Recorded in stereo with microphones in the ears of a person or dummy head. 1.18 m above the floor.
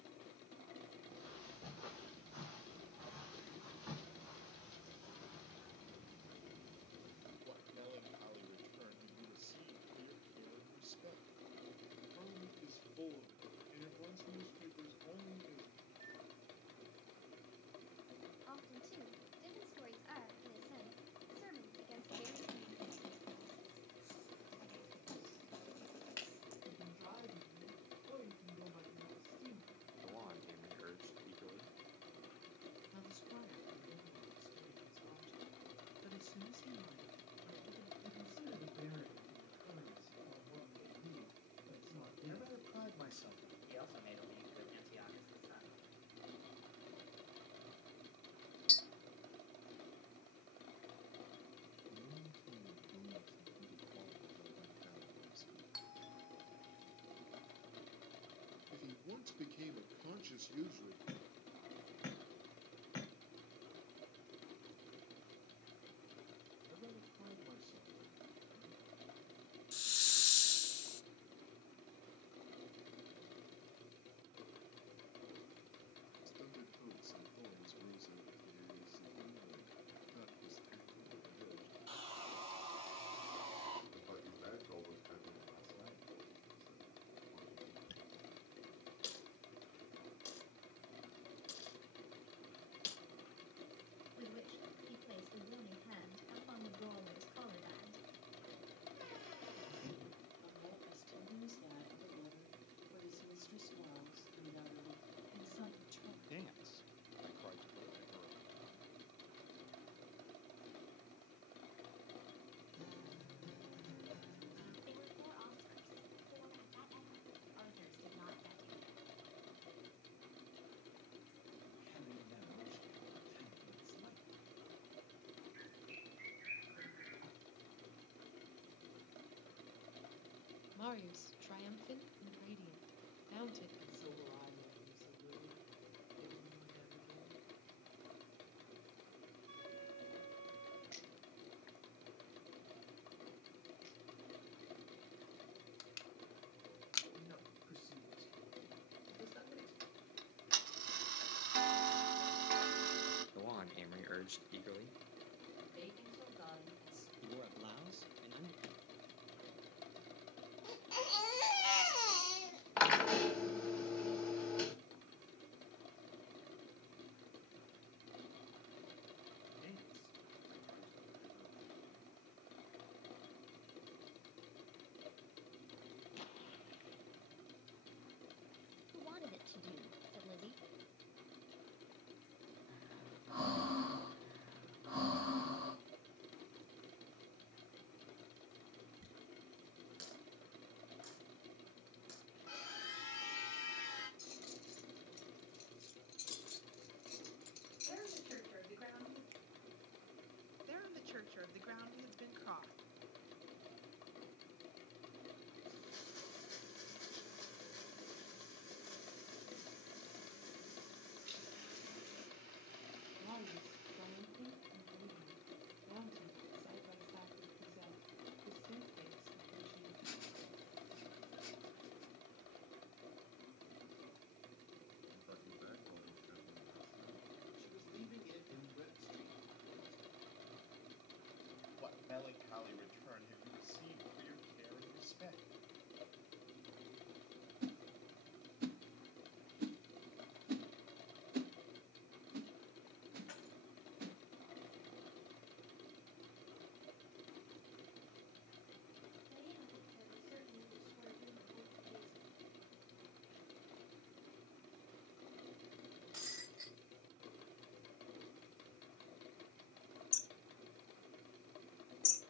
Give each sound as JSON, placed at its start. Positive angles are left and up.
{"t": 1.1, "sound": "footsteps", "side_deg": -30, "distance_m": 8.5}
{"t": 7.5, "sound": "a man speaking", "side_deg": -35, "distance_m": 0.7}
{"t": 12.2, "sound": "a man speaking", "side_deg": 10, "distance_m": 1.7}
{"t": 15.9, "sound": "a microwave", "side_deg": -35, "distance_m": 2.5}
{"t": 18.5, "sound": "a woman speaking", "side_deg": 5, "distance_m": 1.6}
{"t": 22.0, "sound": "writing", "side_deg": 15, "distance_m": 1.8}
{"t": 26.6, "sound": "a woman speaking", "side_deg": -25, "distance_m": 10.0}
{"t": 30.0, "sound": "a man speaking", "side_deg": -10, "distance_m": 0.7}
{"t": 32.9, "sound": "a woman speaking", "side_deg": 70, "distance_m": 1.3}
{"t": 38.0, "sound": "a man speaking", "side_deg": -30, "distance_m": 6.5}
{"t": 42.3, "sound": "a man speaking", "side_deg": 75, "distance_m": 2.5}
{"t": 43.7, "sound": "a man speaking", "side_deg": 75, "distance_m": 4.5}
{"t": 48.7, "sound": "tapping", "side_deg": 10, "distance_m": 0.7}
{"t": 51.9, "sound": "a man speaking", "side_deg": 25, "distance_m": 1.0}
{"t": 55.7, "sound": "a doorbell", "side_deg": 0, "distance_m": 1.3}
{"t": 58.7, "sound": "a man speaking", "side_deg": -40, "distance_m": 0.6}
{"t": 61.1, "sound": "hammering", "side_deg": 20, "distance_m": 4.0}
{"t": 66.7, "sound": "a man speaking", "side_deg": -25, "distance_m": 1.6}
{"t": 69.7, "sound": "a hiss", "side_deg": 80, "distance_m": 0.8}
{"t": 76.3, "sound": "a man speaking", "side_deg": 60, "distance_m": 1.8}
{"t": 81.9, "sound": "sawing", "side_deg": -30, "distance_m": 1.6}
{"t": 83.9, "sound": "a man speaking", "side_deg": 30, "distance_m": 3.0}
{"t": 87.9, "sound": "a dropped coin", "side_deg": 20, "distance_m": 4.0}
{"t": 94.2, "sound": "a woman speaking", "side_deg": 85, "distance_m": 4.5}
{"t": 99.0, "sound": "a squeak", "side_deg": -35, "distance_m": 5.5}
{"t": 100.4, "sound": "a woman speaking", "side_deg": 80, "distance_m": 2.5}
{"t": 106.3, "sound": "a man speaking", "side_deg": 25, "distance_m": 0.5}
{"t": 112.8, "sound": "a guitar", "side_deg": 90, "distance_m": 3.5}
{"t": 114.9, "sound": "a woman speaking", "side_deg": 80, "distance_m": 3.5}
{"t": 121.7, "sound": "a man speaking", "side_deg": 75, "distance_m": 1.5}
{"t": 125.5, "sound": "a bird", "side_deg": -55, "distance_m": 1.4}
{"t": 130.8, "sound": "a woman speaking", "side_deg": 45, "distance_m": 1.2}
{"t": 133.8, "sound": "a woman speaking", "side_deg": 85, "distance_m": 5.0}
{"t": 139.5, "sound": "a flute", "side_deg": -30, "distance_m": 7.0}
{"t": 140.9, "sound": "a finger snap", "side_deg": -10, "distance_m": 6.5}
{"t": 145.8, "sound": "crushing", "side_deg": 20, "distance_m": 0.6}
{"t": 147.1, "sound": "a man speaking", "side_deg": 15, "distance_m": 4.5}
{"t": 149.8, "sound": "ticking", "side_deg": -60, "distance_m": 0.6}
{"t": 153.3, "sound": "a man speaking", "side_deg": 55, "distance_m": 0.8}
{"t": 155.8, "sound": "a woman speaking", "side_deg": 5, "distance_m": 6.5}
{"t": 157.2, "sound": "a man speaking", "side_deg": -30, "distance_m": 0.5}
{"t": 158.6, "sound": "a drawer", "side_deg": 60, "distance_m": 0.6}
{"t": 160.6, "sound": "a baby crying", "side_deg": 25, "distance_m": 1.8}
{"t": 162.8, "sound": "a drill", "side_deg": 5, "distance_m": 1.8}
{"t": 169.6, "sound": "a man speaking", "side_deg": 75, "distance_m": 2.0}
{"t": 176.2, "sound": "an explosion", "side_deg": 35, "distance_m": 0.6}
{"t": 178.9, "sound": "a woman speaking", "side_deg": -5, "distance_m": 0.7}
{"t": 182.7, "sound": "breathing", "side_deg": -20, "distance_m": 3.0}
{"t": 189.0, "sound": "a dropped coin", "side_deg": -50, "distance_m": 3.5}
{"t": 192.5, "sound": "a scream", "side_deg": 20, "distance_m": 1.4}
{"t": 194.2, "sound": "keys jangling", "side_deg": 55, "distance_m": 0.7}
{"t": 197.8, "sound": "a woman speaking", "side_deg": -5, "distance_m": 8.0}
{"t": 199.3, "sound": "a finger snap", "side_deg": -30, "distance_m": 0.6}
{"t": 200.7, "sound": "a woman speaking", "side_deg": -80, "distance_m": 0.5}
{"t": 205.7, "sound": "a blender", "side_deg": -30, "distance_m": 8.5}
{"t": 211.2, "sound": "a blender", "side_deg": -50, "distance_m": 2.5}
{"t": 213.2, "sound": "a woman speaking", "side_deg": -30, "distance_m": 1.8}
{"t": 220.0, "sound": "laughter", "side_deg": 75, "distance_m": 2.5}
{"t": 225.1, "sound": "a man speaking", "side_deg": -80, "distance_m": 1.5}
{"t": 227.6, "sound": "a man speaking", "side_deg": 75, "distance_m": 3.5}
{"t": 231.8, "sound": "a man speaking", "side_deg": 15, "distance_m": 2.5}
{"t": 237.6, "sound": "a whoosh", "side_deg": -60, "distance_m": 0.7}
{"t": 243.3, "sound": "keys jangling", "side_deg": 90, "distance_m": 2.5}
{"t": 249.3, "sound": "a woman speaking", "side_deg": -20, "distance_m": 7.5}
{"t": 256.1, "sound": "breaking glass", "side_deg": -15, "distance_m": 3.5}
{"t": 260.1, "sound": "hammering", "side_deg": 85, "distance_m": 5.5}